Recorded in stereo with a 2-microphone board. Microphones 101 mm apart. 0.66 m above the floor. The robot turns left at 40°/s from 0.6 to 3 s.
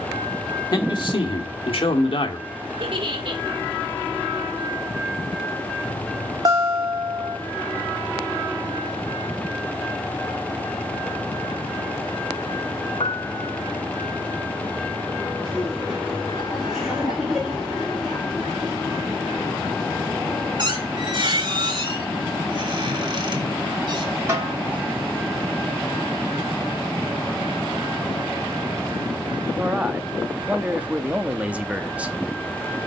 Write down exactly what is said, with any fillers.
Can't you see him and show him the diary? All right. Wonder if we're the only lazy birds.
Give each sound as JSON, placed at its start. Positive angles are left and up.
{"t": 0.7, "sound": "a man speaking", "azimuth_deg": 130, "distance_m": 1.5}
{"t": 2.8, "sound": "a giggle", "side_deg": -60, "distance_m": 1.4}
{"t": 6.5, "sound": "a guitar", "side_deg": -45, "distance_m": 1.9}
{"t": 13.0, "sound": "a piano", "side_deg": 75, "distance_m": 1.3}
{"t": 15.4, "sound": "laughter", "side_deg": 0, "distance_m": 2.5}
{"t": 20.6, "sound": "a squeak", "side_deg": -50, "distance_m": 1.6}
{"t": 24.3, "sound": "a snare drum", "side_deg": -25, "distance_m": 4.0}
{"t": 29.6, "sound": "a man speaking", "side_deg": -15, "distance_m": 0.8}